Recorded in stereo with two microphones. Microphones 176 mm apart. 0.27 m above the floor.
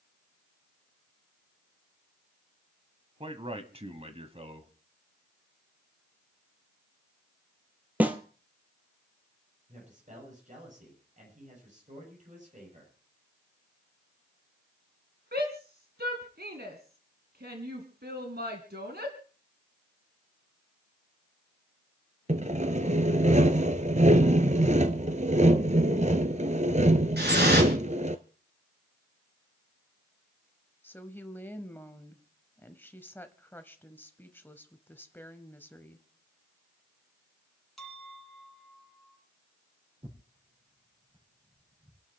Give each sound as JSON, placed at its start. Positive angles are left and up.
{"t": 3.2, "sound": "a man speaking", "side_deg": -35, "distance_m": 1.4}
{"t": 8.0, "sound": "a snare drum", "side_deg": -10, "distance_m": 1.3}
{"t": 9.7, "sound": "a man speaking", "side_deg": -45, "distance_m": 8.0}
{"t": 15.3, "sound": "a shout", "side_deg": -65, "distance_m": 2.5}
{"t": 22.3, "sound": "sawing", "side_deg": -40, "distance_m": 0.8}
{"t": 27.2, "sound": "dripping", "side_deg": -70, "distance_m": 3.5}
{"t": 30.8, "sound": "a woman speaking", "side_deg": 10, "distance_m": 1.1}
{"t": 37.8, "sound": "a clink", "side_deg": 0, "distance_m": 5.0}
{"t": 40.0, "sound": "tearing paper", "side_deg": -30, "distance_m": 4.5}